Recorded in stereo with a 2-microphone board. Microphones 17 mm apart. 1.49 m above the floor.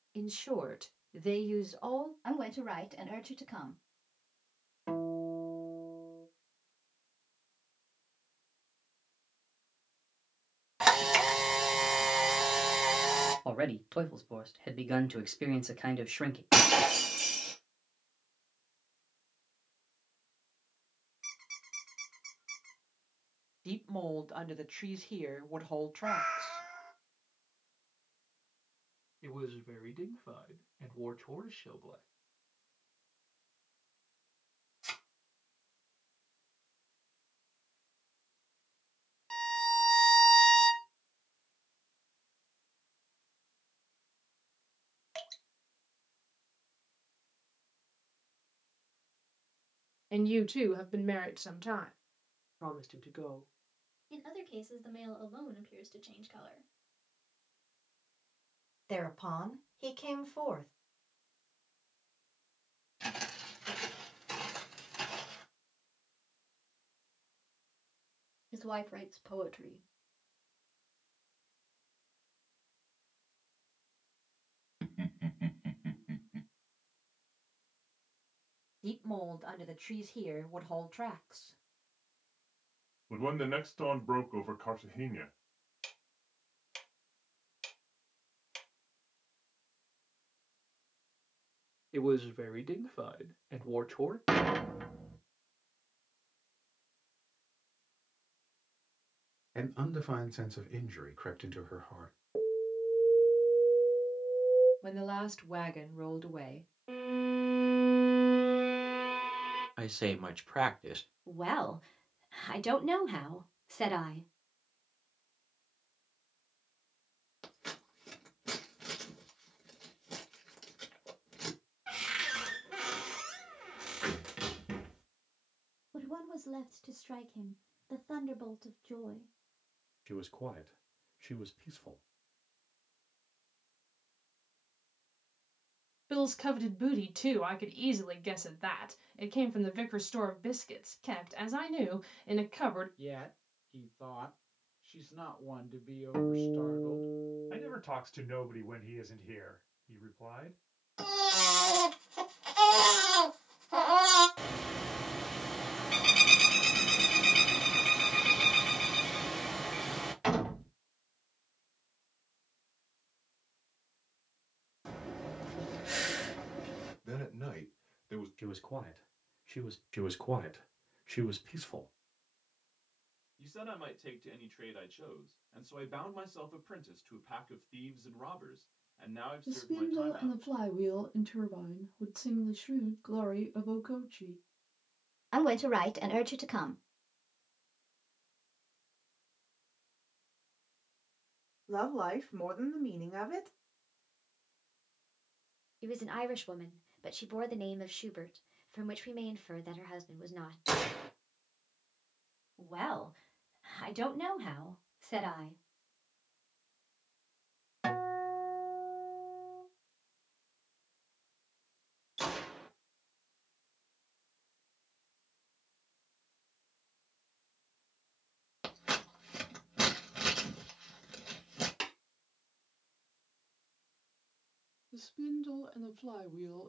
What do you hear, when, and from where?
0.1 s a woman speaking: 65° right (ahead or behind), 0.7 m
2.2 s a woman speaking: 80° right, 1.0 m
4.9 s a guitar: 10° left (ahead or behind), 1.0 m
10.8 s a camera shutter: 45° right (ahead or behind), 0.9 m
13.4 s a man speaking: 60° right (ahead or behind), 0.7 m
16.5 s breaking glass: 10° right (ahead or behind), 2.0 m
21.2 s a squeak: 30° right (ahead or behind), 1.7 m
23.6 s a woman speaking: 75° right (ahead or behind), 0.6 m
26.0 s a cat meowing: 25° right (ahead or behind), 0.7 m
29.2 s a man speaking: 80° left, 0.9 m
34.8 s a thud: 15° right (ahead or behind), 1.5 m
39.3 s a violin: 35° left (ahead or behind), 0.6 m
45.1 s dripping: 5° left (ahead or behind), 0.8 m
50.1 s a woman speaking: 30° right (ahead or behind), 0.6 m
52.6 s a woman speaking: 30° left (ahead or behind), 0.6 m
54.1 s a woman speaking: 10° right (ahead or behind), 1.2 m
58.9 s a woman speaking: 65° left (ahead or behind), 0.9 m
63.0 s footsteps: 30° left (ahead or behind), 1.6 m; by 65.4 s 10° right (ahead or behind), 1.8 m
68.5 s a woman speaking: 70° right (ahead or behind), 1.0 m
74.8 s laughter: 60° right (ahead or behind), 0.6 m
78.8 s a woman speaking: 10° right (ahead or behind), 0.7 m
83.1 s a man speaking: 15° right (ahead or behind), 0.7 m
85.8 s ticking: 35° left (ahead or behind), 0.6 m
91.9 s a man speaking: 5° right (ahead or behind), 0.6 m
94.3 s dishes clattering: 5° right (ahead or behind), 0.5 m
99.5 s a man speaking: 75° right (ahead or behind), 1.0 m
102.3 s an alarm: 55° left (ahead or behind), 1.1 m
104.8 s a woman speaking: 50° left (ahead or behind), 0.7 m
106.9 s a violin: 25° right (ahead or behind), 0.6 m
109.8 s a man speaking: 60° right (ahead or behind), 0.6 m
111.3 s a woman speaking: 30° left (ahead or behind), 0.7 m
117.4 s scissors: 10° left (ahead or behind), 0.9 m
121.9 s a cupboard door: 55° right (ahead or behind), 0.7 m
125.9 s a woman speaking: 55° right (ahead or behind), 0.6 m
130.1 s a man speaking: 10° right (ahead or behind), 0.7 m
136.1 s a woman speaking: 60° right (ahead or behind), 0.8 m
143.0 s a woman speaking: 40° right (ahead or behind), 1.0 m
146.1 s a guitar: 40° right (ahead or behind), 1.1 m
147.5 s a man speaking: 30° left (ahead or behind), 0.9 m
151.0 s a baby crying: 55° right (ahead or behind), 1.6 m
154.4 s a bird: 10° left (ahead or behind), 0.7 m
160.2 s a door slam: 25° right (ahead or behind), 1.1 m
164.8 s breathing: 25° right (ahead or behind), 0.6 m
167.0 s a man speaking: 15° right (ahead or behind), 1.2 m
168.4 s a man speaking: 40° left (ahead or behind), 0.8 m
169.9 s a man speaking: 5° left (ahead or behind), 0.8 m
173.4 s a man speaking: 45° right (ahead or behind), 0.9 m
179.5 s a woman speaking: 65° right (ahead or behind), 0.8 m
185.3 s a woman speaking: 30° right (ahead or behind), 0.6 m
191.7 s a woman speaking: 10° right (ahead or behind), 0.6 m
195.8 s a woman speaking: 55° right (ahead or behind), 0.7 m
200.7 s a gunshot: 15° right (ahead or behind), 0.7 m
202.6 s a woman speaking: 55° right (ahead or behind), 1.1 m
207.8 s a guitar: 10° right (ahead or behind), 1.7 m
212.2 s a gunshot: 20° right (ahead or behind), 0.6 m
218.6 s scissors: 45° right (ahead or behind), 0.9 m
221.8 s tapping: 50° right (ahead or behind), 1.6 m
224.9 s a woman speaking: 15° right (ahead or behind), 0.6 m